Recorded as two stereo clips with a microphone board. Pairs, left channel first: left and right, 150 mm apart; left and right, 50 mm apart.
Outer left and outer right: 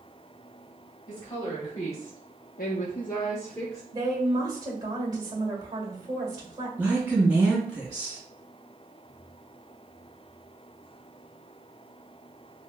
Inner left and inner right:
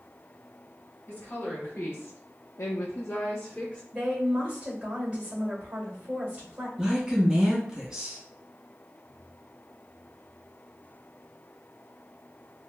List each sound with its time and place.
1.1 s a woman speaking: 30° left (ahead or behind), 1.8 m; by 3.8 s 5° left (ahead or behind), 1.3 m
3.9 s a woman speaking: 30° right (ahead or behind), 1.6 m
6.8 s a woman speaking: 10° right (ahead or behind), 1.9 m